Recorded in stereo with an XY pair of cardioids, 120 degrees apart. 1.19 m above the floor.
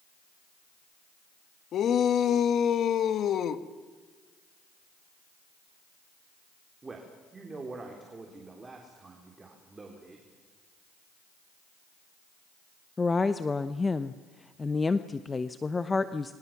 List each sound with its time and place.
1.7 s a shout: 55° left, 1.5 m
6.8 s a man speaking: 20° right, 3.5 m
13.0 s a woman speaking: 20° left, 0.8 m